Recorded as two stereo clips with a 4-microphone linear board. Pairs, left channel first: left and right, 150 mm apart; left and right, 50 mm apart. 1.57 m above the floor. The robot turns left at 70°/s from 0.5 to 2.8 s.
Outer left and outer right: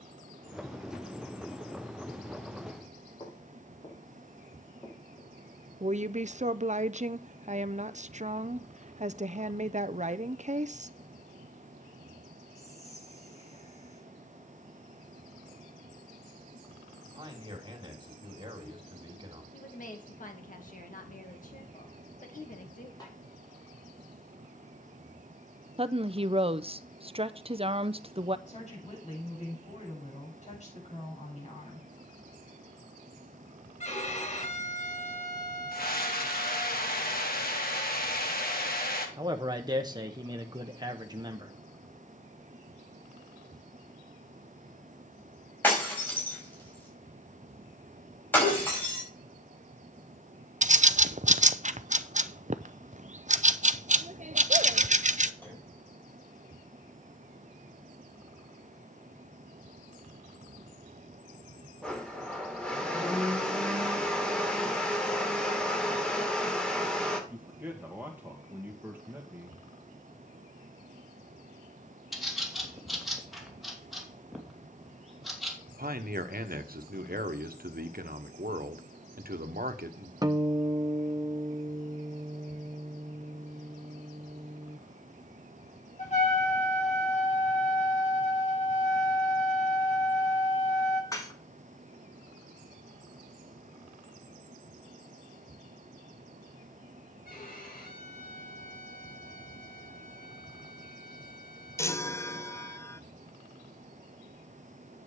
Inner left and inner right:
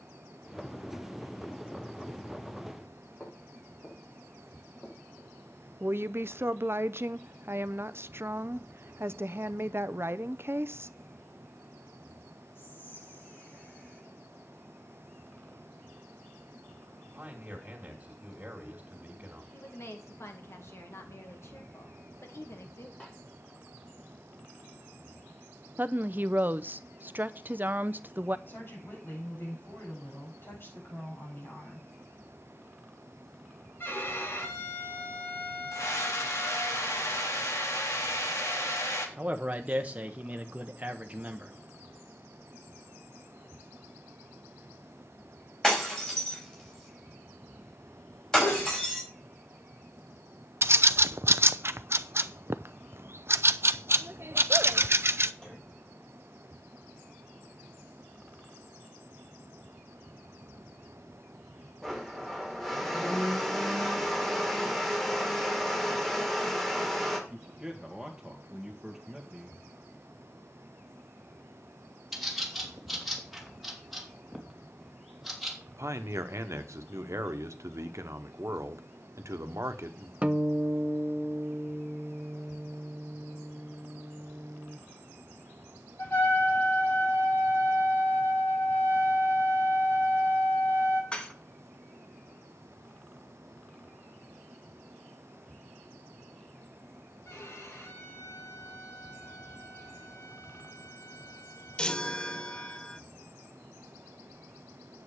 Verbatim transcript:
Will you be so obliging, I am not strong, as to hand me that writing case? Pioneer annexes new areas to beacon on. He was amazed to find the cashier not merely cheerful, but even exuberant. Suddenly he rose, stretched his arms to the west. Sergeant Whitley, moving forward a little, touched the colonel on the arm. However, I dare say he made a good average member. How I talked when you first met me. Pioneer annexes new areas to the economic world and to the market.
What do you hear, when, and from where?
3.2 s footsteps: 35° left (ahead or behind), 4 m; by 5.3 s 20° left (ahead or behind), 4.5 m
5.8 s a woman speaking: 50° right (ahead or behind), 0.5 m
12.6 s whispering: 50° left (ahead or behind), 8 m
17.0 s a man speaking: 40° right (ahead or behind), 2.5 m
19.5 s a woman speaking: 60° left (ahead or behind), 2 m
23.0 s a snare drum: 30° left (ahead or behind), 4.5 m
25.8 s a woman speaking: 40° right (ahead or behind), 0.6 m
28.5 s a woman speaking: 50° left (ahead or behind), 8 m
33.8 s a violin: 50° left (ahead or behind), 2.5 m
35.7 s a scream: 90° left, 3 m
39.2 s a man speaking: 25° right (ahead or behind), 1.0 m
45.6 s breaking glass: 15° left (ahead or behind), 5.5 m
48.4 s a sneeze: 60° left (ahead or behind), 3 m
50.6 s a bird: 55° right (ahead or behind), 0.5 m
55.4 s a clunk: 15° left (ahead or behind), 4.5 m
61.8 s a blender: 5° left (ahead or behind), 2 m
67.3 s a man speaking: 15° right (ahead or behind), 1.5 m
72.1 s a bird: centre (ahead or behind), 2.5 m
75.7 s a man speaking: 80° right, 1.2 m
80.2 s a guitar: 25° right (ahead or behind), 0.7 m
86.0 s a trumpet: 50° left (ahead or behind), 2.5 m
91.1 s dishes clattering: 25° left (ahead or behind), 1.7 m
97.2 s a violin: 70° left (ahead or behind), 4 m
101.8 s a chime: 20° left (ahead or behind), 0.6 m